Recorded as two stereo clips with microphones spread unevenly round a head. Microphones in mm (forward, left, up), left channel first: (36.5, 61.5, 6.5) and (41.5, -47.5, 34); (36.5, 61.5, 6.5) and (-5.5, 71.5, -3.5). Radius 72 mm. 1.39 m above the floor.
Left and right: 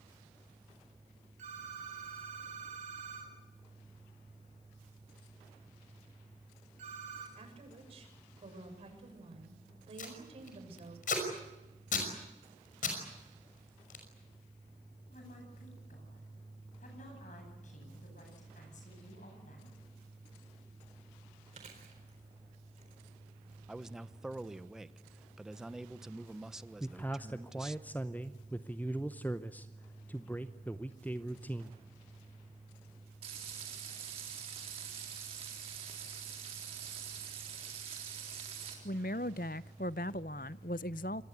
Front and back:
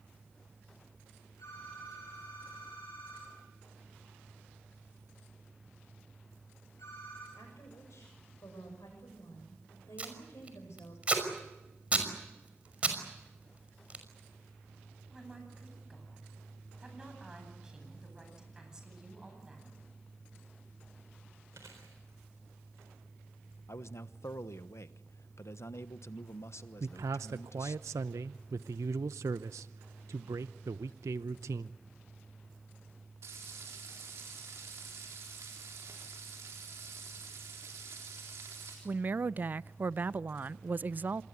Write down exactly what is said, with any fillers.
After which, the little pipe of wine, they entertained themselves. Why, my good God, have not I, the king, the right to ask of you all that? I was now thoroughly awake, but as unable to move a muscle as we passed a quiet Sunday with the usual service to break the weekday routine. When Merodach, or Babylon, was exalted,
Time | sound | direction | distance
1.4 | a phone ringing | 75° right | 8.5 m
7.4 | a woman speaking | 55° right | 7.5 m
10.0 | tape being pulled | 105° left | 5.5 m
15.1 | a woman speaking | 90° left | 10 m
21.5 | chewing | 135° right | 4 m
23.7 | a man speaking | straight ahead | 1.1 m
26.8 | a man speaking | straight behind | 0.6 m
33.2 | frying | 140° right | 4 m
38.9 | a woman speaking | 115° left | 0.6 m